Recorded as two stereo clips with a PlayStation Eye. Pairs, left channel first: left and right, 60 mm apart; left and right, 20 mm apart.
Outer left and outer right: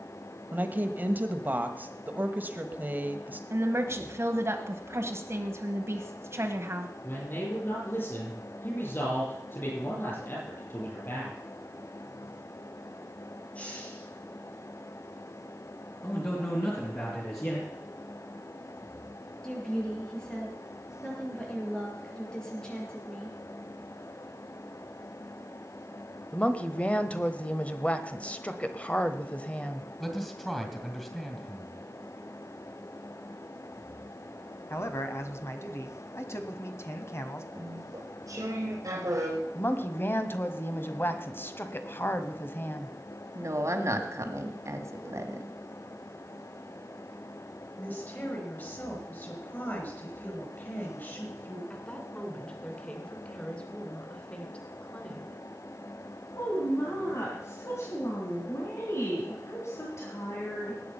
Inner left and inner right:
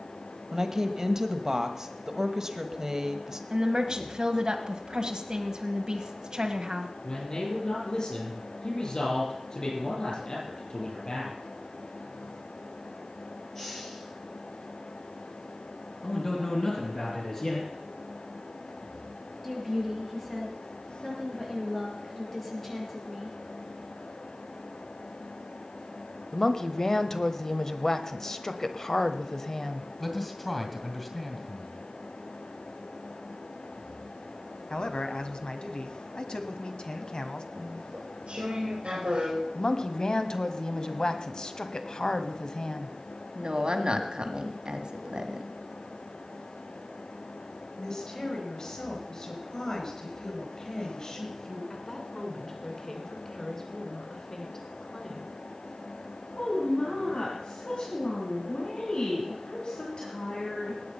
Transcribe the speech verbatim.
When I came into the box, the orchestra played the... And the merchant filled it up with precious things from the beast's treasure house. When they would not listen, he resolved to make one last effort to win her back. I don't know nothing about it as yet. Dear Beauty, he said, nothing but your love could have disenchanted me. The monkey ran towards the image of wax and struck it hard with his hand. Let us try to understand him. However, as was my duty, I took with me ten camels. Showing Emperor. The monkey ran towards the image of wax and struck it hard with his hand. No, I'm not coming, answered Lennon. Miss Terry herself was surprised to feel a pang shoot through. At that moment, there came from Terry's room a faint clang. Oh, Ma, such a long way. I'm so tired.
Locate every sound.
0.5 s a woman speaking: 30° right (ahead or behind), 1.5 m
3.5 s a woman speaking: 45° right (ahead or behind), 1.3 m
7.0 s a man speaking: 45° left (ahead or behind), 9.5 m
13.6 s a hiss: 20° left (ahead or behind), 5 m
16.0 s a man speaking: 50° left (ahead or behind), 3 m
19.4 s a woman speaking: 10° left (ahead or behind), 5.5 m
26.3 s a woman speaking: 25° left (ahead or behind), 1.1 m
30.0 s a man speaking: 10° left (ahead or behind), 2.5 m
34.7 s a man speaking: 50° left (ahead or behind), 1.5 m
37.5 s chewing: 70° right (ahead or behind), 3.5 m
39.5 s a woman speaking: 40° left (ahead or behind), 1.4 m
43.4 s a woman speaking: 55° right (ahead or behind), 2 m
47.8 s a woman speaking: 40° left (ahead or behind), 5 m
51.7 s a woman speaking: 20° left (ahead or behind), 2.5 m
56.4 s a woman speaking: 50° left (ahead or behind), 2.5 m